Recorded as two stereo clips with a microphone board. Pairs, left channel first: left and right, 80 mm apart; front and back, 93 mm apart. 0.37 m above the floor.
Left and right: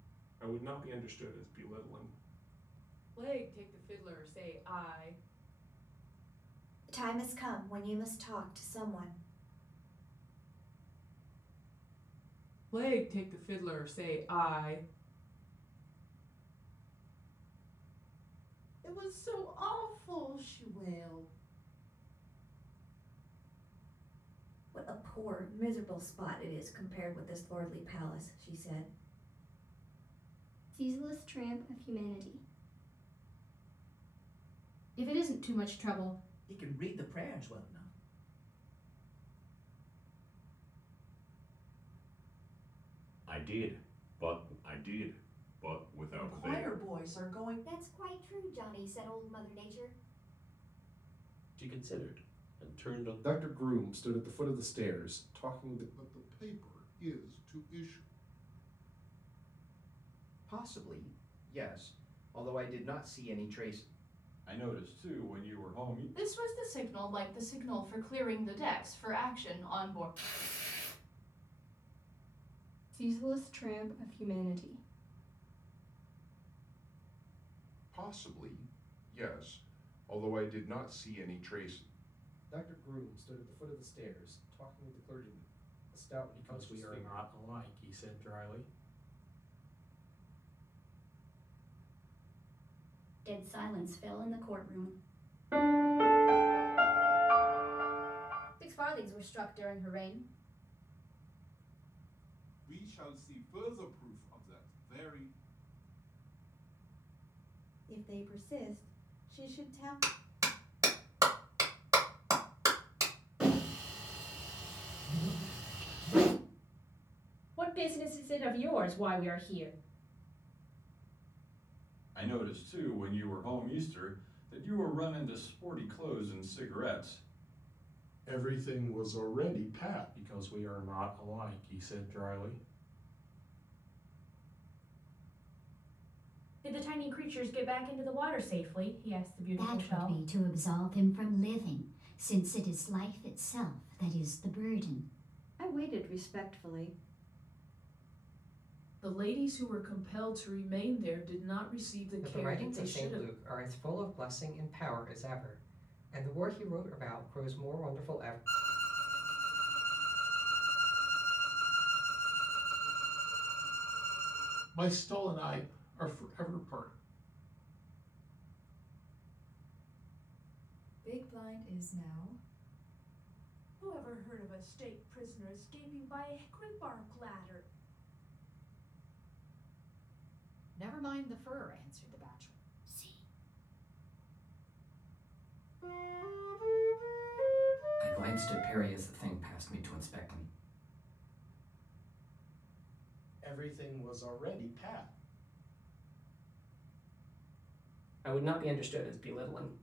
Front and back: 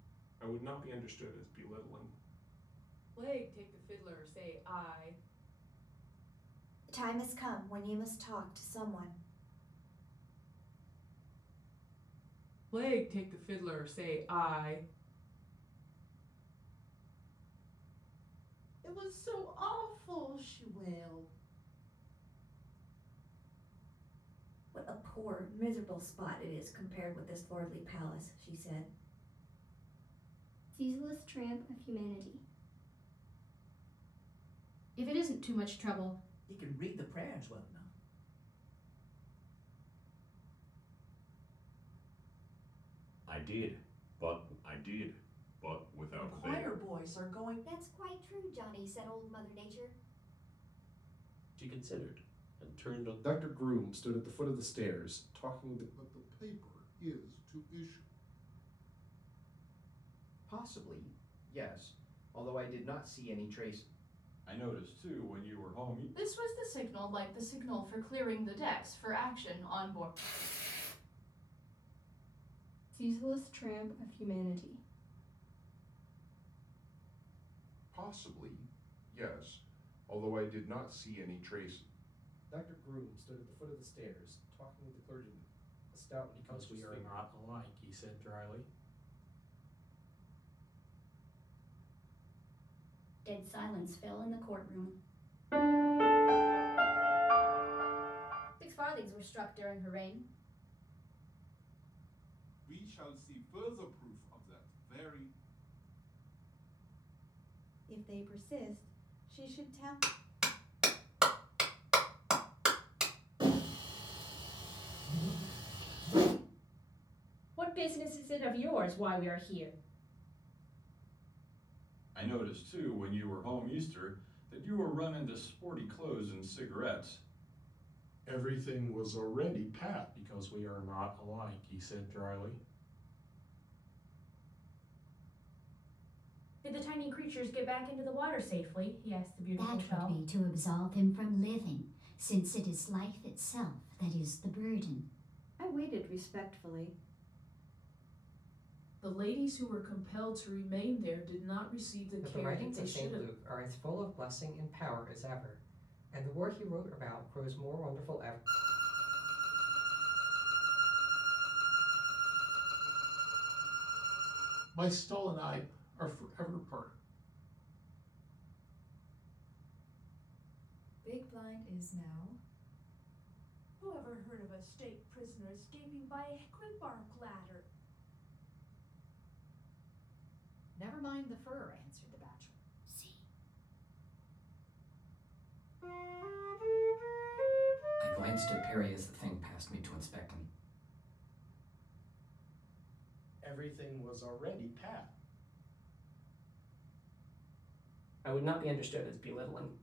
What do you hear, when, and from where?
0.4 s a man speaking: 90° right, 1.1 m
3.2 s a woman speaking: 130° right, 1.3 m
6.9 s a woman speaking: 5° right, 1.4 m
12.7 s a woman speaking: 105° left, 1.2 m
18.8 s a woman speaking: 65° left, 1.0 m
24.7 s a woman speaking: 65° left, 1.7 m
30.7 s a woman speaking: 150° right, 0.8 m
35.0 s a woman speaking: 100° left, 1.4 m
36.5 s a man speaking: 20° left, 1.4 m
43.3 s a man speaking: 150° right, 1.1 m
44.6 s a man speaking: 65° right, 0.8 m
46.1 s a woman speaking: 25° left, 1.8 m
47.6 s a woman speaking: 100° left, 1.2 m
51.6 s a man speaking: 120° left, 0.9 m
53.2 s a man speaking: 105° right, 0.8 m
56.0 s a man speaking: 170° left, 1.1 m
60.5 s a man speaking: 5° left, 0.8 m
64.5 s a man speaking: 65° right, 1.3 m
66.2 s a woman speaking: 35° left, 1.7 m
70.2 s tearing paper: 35° left, 1.8 m
72.9 s a woman speaking: 10° left, 1.2 m
77.9 s a man speaking: 165° left, 0.9 m
82.5 s a man speaking: 55° left, 1.6 m
86.3 s a man speaking: 75° left, 1.0 m
93.2 s a woman speaking: 45° right, 1.4 m
95.5 s a piano: 45° right, 1.3 m
98.6 s a woman speaking: 55° left, 1.6 m
102.7 s a man speaking: 70° left, 1.9 m
107.9 s a woman speaking: 80° left, 1.1 m
110.0 s a clap: 100° right, 1.1 m
113.4 s a whoosh: 170° right, 0.9 m
117.6 s a woman speaking: 50° left, 0.9 m
122.2 s a man speaking: 75° left, 1.8 m
128.3 s a man speaking: 75° left, 1.9 m
130.2 s a man speaking: 30° right, 1.3 m
136.6 s a woman speaking: 40° right, 1.6 m
139.6 s a woman speaking: 50° left, 1.6 m
145.6 s a woman speaking: 150° right, 0.8 m
149.0 s a woman speaking: 20° left, 2 m
152.2 s a man speaking: 165° left, 1.1 m
158.5 s a violin: 140° left, 0.6 m
164.7 s a man speaking: 150° left, 1.1 m
171.0 s a woman speaking: 50° left, 1.6 m
173.8 s a woman speaking: 35° left, 2 m
180.8 s a woman speaking: 10° right, 0.8 m
182.9 s whispering: 160° right, 0.8 m
185.8 s a flute: 80° left, 0.9 m
188.0 s a man speaking: 120° left, 1.4 m
193.4 s a man speaking: 65° left, 1.6 m
198.2 s a man speaking: 10° right, 1.0 m